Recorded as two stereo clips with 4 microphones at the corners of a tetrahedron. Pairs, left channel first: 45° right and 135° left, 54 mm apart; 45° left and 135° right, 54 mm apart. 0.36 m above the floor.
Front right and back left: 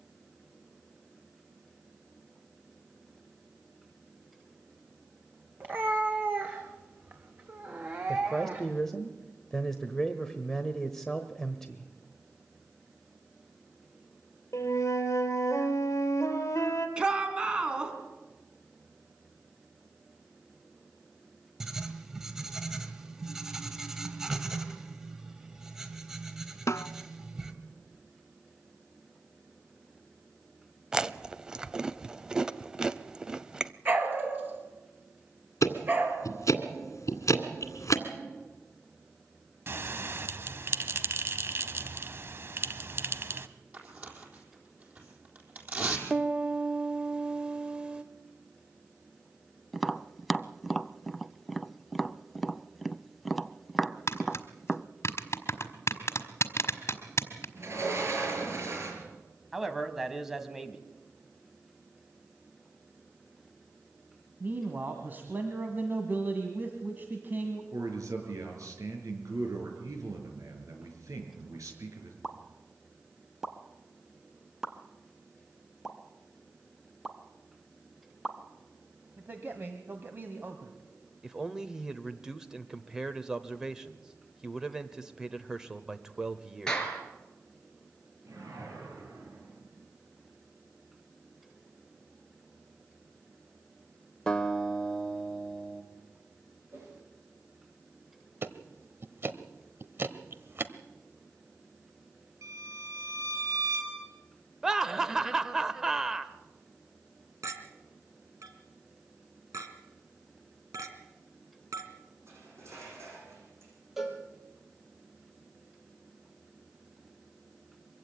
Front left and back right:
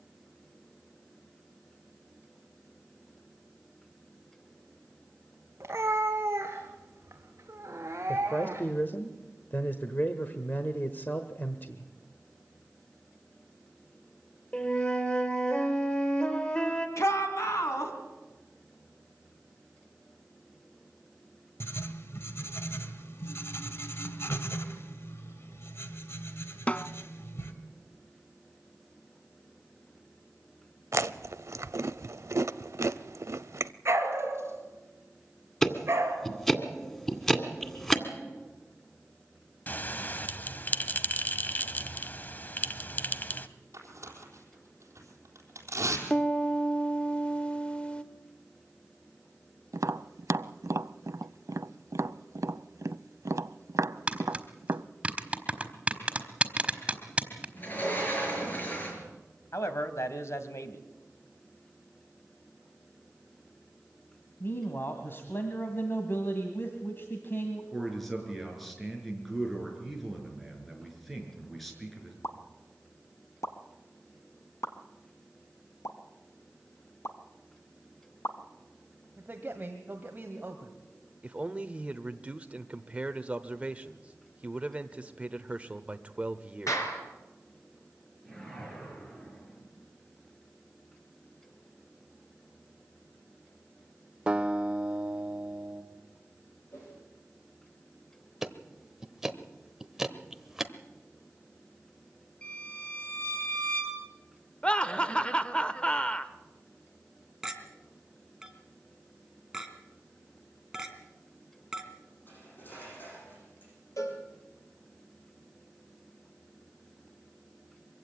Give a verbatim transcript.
If Christ be risen, then is the grave of humanity itself empty. Come on! However, that is as it may be. Meanwhile, the splendor of the nobility with which the king... For it is of the outstanding good or evil in a man that we think when we speak of it. If they get me, they'll get me in the oven. If only he had reduced and compared his observations, he would have anticipated Herschel by twelve years.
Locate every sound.
5.6 s a cat meowing: 170° right, 2.5 m
8.1 s a man speaking: 35° left, 1.3 m
14.5 s a flute: 20° right, 3 m
17.0 s a shout: 65° left, 3.5 m
21.6 s writing: 60° left, 1.6 m
26.7 s a snare drum: 20° right, 0.7 m
30.9 s chewing: 150° right, 0.6 m
33.9 s a dog barking: 170° right, 3 m
35.6 s ticking: 35° right, 2 m
39.7 s a bell: 100° left, 1.0 m
43.7 s tearing paper: 165° right, 3.5 m
46.1 s a piano: 90° left, 1.1 m
49.7 s tapping: 135° right, 0.5 m
54.1 s tapping: 70° right, 1.6 m
57.5 s a sliding door: 100° left, 6.5 m
59.5 s a man speaking: 55° left, 1.9 m
64.4 s a man speaking: 85° left, 2 m
67.7 s a man speaking: 135° left, 6 m
72.2 s a pop: 55° left, 1.3 m
79.2 s a man speaking: straight behind, 1.7 m
81.2 s a man speaking: 160° right, 0.9 m
86.7 s a clap: 30° left, 4 m
88.2 s a whoosh: 125° left, 6 m
94.3 s a guitar: 100° right, 1.5 m
96.7 s a whoosh: 90° left, 9.5 m
98.4 s ticking: 145° left, 1.1 m
102.4 s a violin: 115° left, 5.5 m
104.6 s laughter: 75° left, 0.8 m
107.4 s a clink: 145° left, 2.5 m
112.3 s cutlery clinking: 100° left, 9.5 m
114.0 s a cowbell: 50° left, 3.5 m